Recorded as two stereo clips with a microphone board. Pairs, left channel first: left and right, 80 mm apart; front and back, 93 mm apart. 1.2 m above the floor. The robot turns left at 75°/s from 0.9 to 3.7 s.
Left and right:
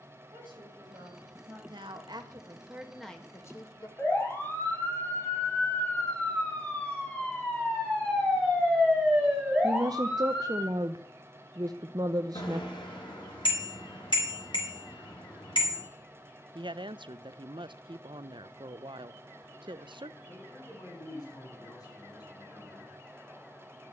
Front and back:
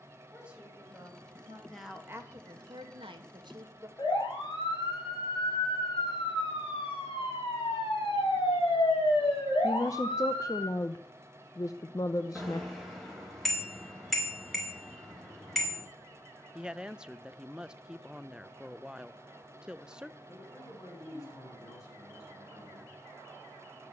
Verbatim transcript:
Now, after the thirty-ninth, the chief... You mustn't talk so loud, whispered Mother the Snuff. He had answered that he must keep on there for a while, till a certain...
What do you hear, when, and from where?
0.3 s a woman speaking: 105° right, 7 m; by 1.6 s 155° right, 7 m
1.7 s a woman speaking: 85° right, 2 m; by 3.9 s 125° left, 2 m
4.0 s a siren: 30° left, 5.5 m; by 10.6 s 15° right, 4 m
9.6 s a woman speaking: 50° right, 0.6 m
12.3 s a bicycle bell: 85° left, 4.5 m
16.6 s a woman speaking: 100° right, 0.5 m
20.3 s a man speaking: 50° left, 8.5 m